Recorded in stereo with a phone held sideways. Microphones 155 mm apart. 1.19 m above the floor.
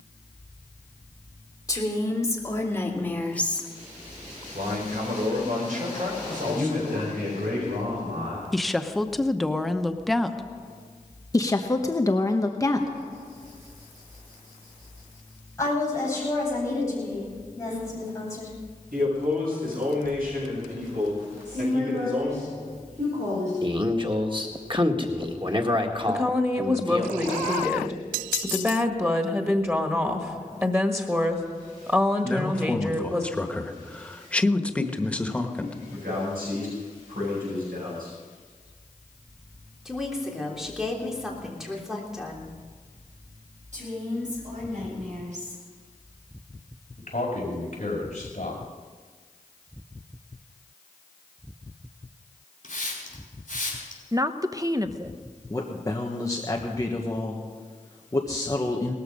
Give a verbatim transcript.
Dreams or nightmares? Flying Commodore von Shatrak was also... You could then be a great wrong. He shuffled to the door and looked out. He shuffled to the door and looked out. I was as sure as I needed to be, Nathan Smith answered. He opposed his own nation and people, and even his own... You called the angels come to me whenever I call. The colony was woefully depleted, but the bad blood had been drawn off, and thenceforth all internal danger was struck her. She would speak to Missus Hawkins. McGowan ceased, praying to his doubts. Two weeks ago, she gave me something to reflect on. Dreams or nightmares? Talking in the carriage stopped. Not the pain of it. What boundless aggregate of all, what subtle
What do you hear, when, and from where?
1.7 s a woman speaking: 25° left (ahead or behind), 3.5 m; by 3.7 s 5° left (ahead or behind), 1.5 m
4.5 s a man speaking: 65° right (ahead or behind), 4.5 m
6.5 s a man speaking: 70° right (ahead or behind), 5 m
8.5 s a woman speaking: centre (ahead or behind), 0.9 m
11.3 s a woman speaking: 20° left (ahead or behind), 1.0 m
15.6 s a woman speaking: 20° left (ahead or behind), 9 m
18.9 s a man speaking: 75° right (ahead or behind), 8 m
21.4 s a woman speaking: 55° right (ahead or behind), 5 m
23.6 s a man speaking: 35° right (ahead or behind), 1.8 m
26.1 s a woman speaking: 15° right (ahead or behind), 1.6 m
32.2 s a man speaking: 10° left (ahead or behind), 1.2 m
35.9 s a man speaking: 85° right, 7.5 m
39.9 s a woman speaking: 5° right (ahead or behind), 3 m
43.7 s a woman speaking: 60° right (ahead or behind), 8 m
47.0 s a man speaking: 55° left (ahead or behind), 5.5 m
52.6 s a hiss: 55° left (ahead or behind), 5 m
54.1 s a woman speaking: 25° right (ahead or behind), 0.8 m
55.5 s a man speaking: 20° left (ahead or behind), 1.4 m